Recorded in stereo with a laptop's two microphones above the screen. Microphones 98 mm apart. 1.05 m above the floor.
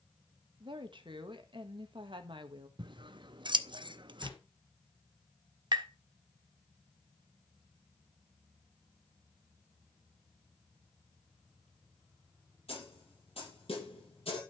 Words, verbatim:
Very true. And if I had my will.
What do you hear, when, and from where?
0.6 s a woman speaking: 55° right (ahead or behind), 1.5 m
2.8 s scissors: 55° right (ahead or behind), 0.5 m
4.2 s a whoosh: 30° left (ahead or behind), 4.5 m
5.7 s tapping: 45° right (ahead or behind), 1.2 m
12.7 s a snare drum: 75° left (ahead or behind), 6.5 m